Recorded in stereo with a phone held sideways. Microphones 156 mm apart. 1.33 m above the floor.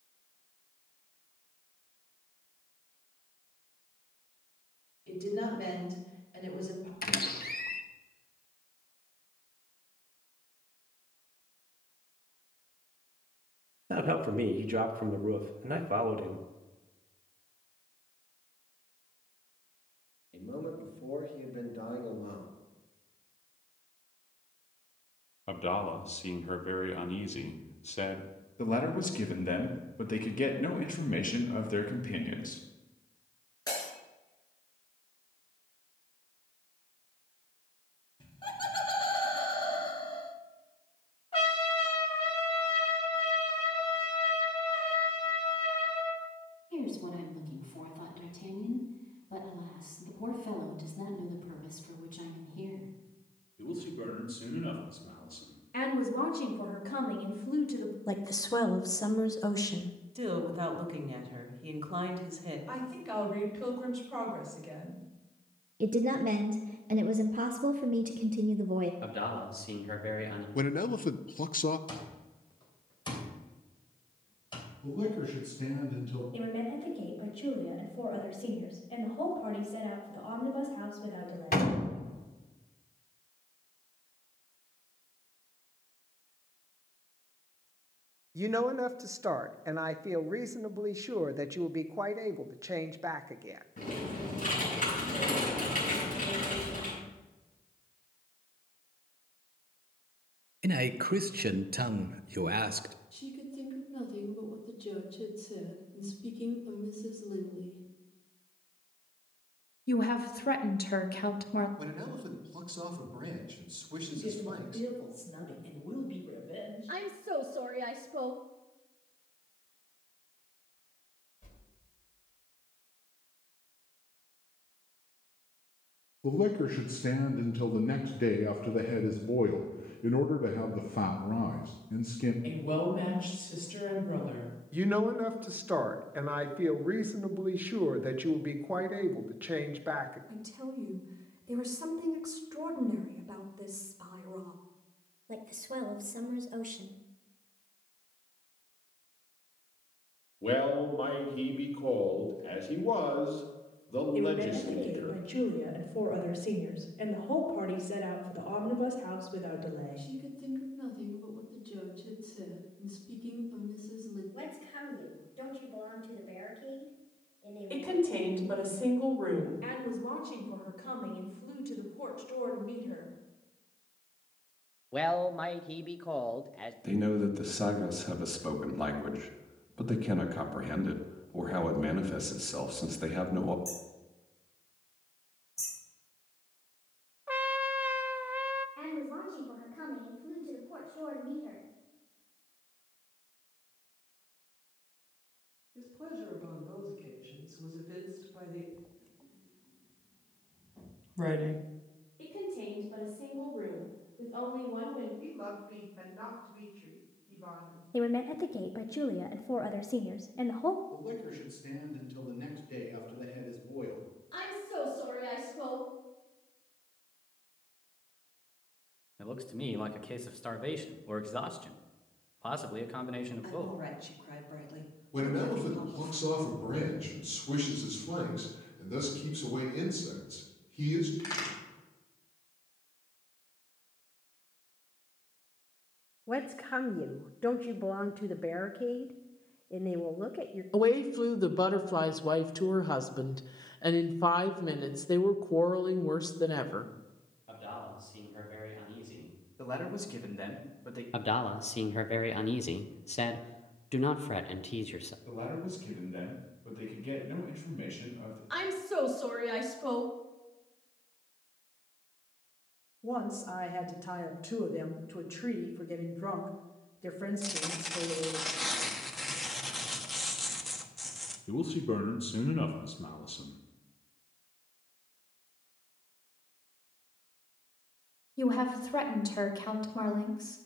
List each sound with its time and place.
5.1 s a woman speaking: 90° left, 6 m
7.0 s a squeak: 75° left (ahead or behind), 1.1 m
13.9 s a man speaking: 60° right (ahead or behind), 0.9 m
20.3 s a man speaking: 60° left (ahead or behind), 2.5 m
25.5 s a man speaking: 45° left (ahead or behind), 1.1 m
28.6 s a man speaking: 60° left (ahead or behind), 1.3 m
33.7 s breaking glass: 25° left (ahead or behind), 6.5 m
38.2 s laughter: 30° left (ahead or behind), 2.5 m
41.3 s a trumpet: 40° left (ahead or behind), 5 m
46.7 s a woman speaking: 60° left (ahead or behind), 6.5 m
53.6 s a man speaking: 75° left (ahead or behind), 4 m
55.7 s a woman speaking: 70° left (ahead or behind), 2.5 m
58.1 s a woman speaking: 25° left (ahead or behind), 1.2 m
60.1 s a woman speaking: 40° right (ahead or behind), 2.0 m
62.7 s a woman speaking: centre (ahead or behind), 6.5 m
65.8 s a woman speaking: 60° right (ahead or behind), 0.6 m
69.0 s a man speaking: 80° left, 2 m
70.5 s a man speaking: 60° left (ahead or behind), 0.6 m
71.9 s an alarm clock: 30° left (ahead or behind), 3 m
74.8 s a man speaking: 45° left (ahead or behind), 7 m
76.3 s a woman speaking: 40° left (ahead or behind), 6.5 m
81.5 s a door slam: 75° left (ahead or behind), 3 m
88.3 s a woman speaking: 20° right (ahead or behind), 0.6 m
93.8 s typing on a keyboard: 55° left (ahead or behind), 7 m
100.6 s a man speaking: 75° right (ahead or behind), 0.6 m
103.1 s a woman speaking: 40° left (ahead or behind), 3 m
109.9 s a woman speaking: 85° left, 1.2 m
111.8 s a man speaking: 30° right (ahead or behind), 2 m
114.1 s a man speaking: 40° left (ahead or behind), 5 m
116.9 s a woman speaking: 60° right (ahead or behind), 0.7 m
121.4 s a whoosh: 55° left (ahead or behind), 2 m
126.2 s a man speaking: 70° left (ahead or behind), 0.9 m
132.4 s a woman speaking: 65° left (ahead or behind), 6.5 m
134.7 s a woman speaking: 10° right (ahead or behind), 1.1 m
140.3 s a woman speaking: 25° right (ahead or behind), 2.5 m
145.3 s a woman speaking: 55° right (ahead or behind), 1.4 m
150.4 s a man speaking: 45° left (ahead or behind), 2 m
154.1 s a woman speaking: 65° left (ahead or behind), 3.5 m
160.0 s a woman speaking: 10° left (ahead or behind), 4.5 m
164.3 s a woman speaking: 35° left (ahead or behind), 6 m
167.7 s a woman speaking: 10° left (ahead or behind), 4.5 m
169.6 s a woman speaking: 75° left (ahead or behind), 3.5 m
174.9 s a man speaking: 5° left (ahead or behind), 0.7 m
176.8 s a man speaking: centre (ahead or behind), 2.0 m
183.7 s hammering: 45° left (ahead or behind), 7 m
187.3 s a trumpet: 10° right (ahead or behind), 0.5 m
188.8 s a woman speaking: 10° left (ahead or behind), 3.5 m
195.8 s a woman speaking: 10° right (ahead or behind), 4 m
198.7 s writing: 5° right (ahead or behind), 1.8 m
202.2 s a woman speaking: 50° left (ahead or behind), 3.5 m
205.2 s a woman speaking: 10° left (ahead or behind), 5 m
207.9 s a woman speaking: 20° left (ahead or behind), 0.7 m
210.9 s a man speaking: 80° left, 5 m
214.3 s a woman speaking: 35° left (ahead or behind), 4 m
219.2 s a man speaking: 5° left (ahead or behind), 1.2 m
223.4 s a woman speaking: 80° left, 3 m
225.1 s a man speaking: 40° left (ahead or behind), 5 m
231.2 s a crack: 25° left (ahead or behind), 3.5 m
236.3 s a woman speaking: 10° left (ahead or behind), 0.6 m
240.7 s a woman speaking: 25° left (ahead or behind), 0.8 m
247.5 s a man speaking: 55° left (ahead or behind), 7 m
249.6 s a man speaking: 20° left (ahead or behind), 2 m
251.1 s a man speaking: 45° left (ahead or behind), 0.7 m
255.2 s a man speaking: 45° left (ahead or behind), 7 m
258.5 s a woman speaking: centre (ahead or behind), 1.8 m
263.0 s a woman speaking: 15° left (ahead or behind), 2.5 m
267.4 s tearing paper: centre (ahead or behind), 1.1 m
271.5 s a man speaking: 40° left (ahead or behind), 0.9 m
278.4 s a woman speaking: 25° left (ahead or behind), 2 m